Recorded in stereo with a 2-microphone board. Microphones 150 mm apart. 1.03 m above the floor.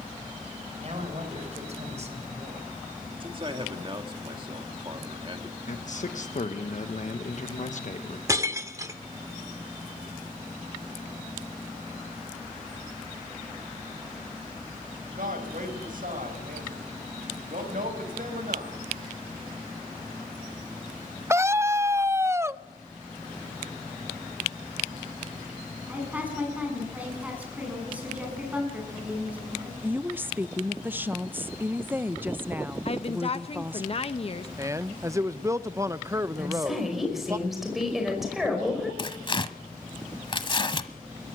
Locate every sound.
0.8 s a man speaking: 50° right (ahead or behind), 4.5 m
3.2 s a man speaking: 35° right (ahead or behind), 2 m
5.7 s a man speaking: 55° left (ahead or behind), 1.1 m
8.3 s breaking glass: 20° right (ahead or behind), 1.1 m
15.1 s a man speaking: 70° right (ahead or behind), 6 m
21.3 s a scream: 20° right (ahead or behind), 0.6 m
25.9 s a woman speaking: 10° right (ahead or behind), 8.5 m
29.8 s a woman speaking: 15° right (ahead or behind), 0.6 m
32.9 s a woman speaking: 40° left (ahead or behind), 0.7 m
34.6 s a man speaking: 20° right (ahead or behind), 0.6 m
36.4 s a woman speaking: centre (ahead or behind), 5 m
39.0 s tearing paper: 35° left (ahead or behind), 1.1 m